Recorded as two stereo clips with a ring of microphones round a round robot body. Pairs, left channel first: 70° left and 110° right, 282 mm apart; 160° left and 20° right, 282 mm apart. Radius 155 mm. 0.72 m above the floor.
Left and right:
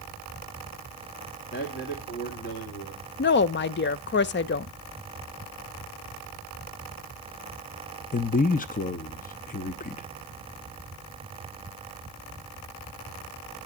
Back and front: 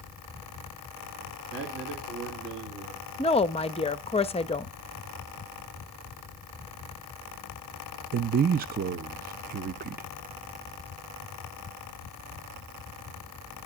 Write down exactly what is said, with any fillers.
Magnetic word milling wheel. No, my dear, of course I don't. In these clothes, he repeated.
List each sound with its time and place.
1.5 s a man speaking: 20° left, 2 m
3.2 s a woman speaking: 95° left, 0.5 m
8.1 s a man speaking: 20° left, 0.5 m